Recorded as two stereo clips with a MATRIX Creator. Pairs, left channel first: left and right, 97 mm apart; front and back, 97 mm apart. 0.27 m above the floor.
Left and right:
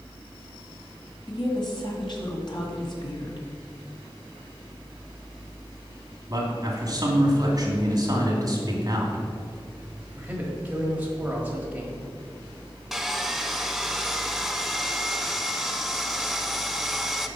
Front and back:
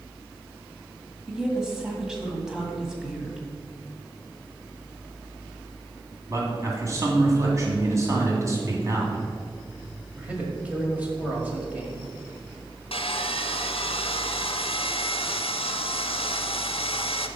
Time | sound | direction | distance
1.3 | a woman speaking | 100° left | 1.8 m
6.3 | a man speaking | 130° right | 2.0 m
10.2 | a man speaking | 135° right | 1.5 m
12.9 | sawing | straight ahead | 0.7 m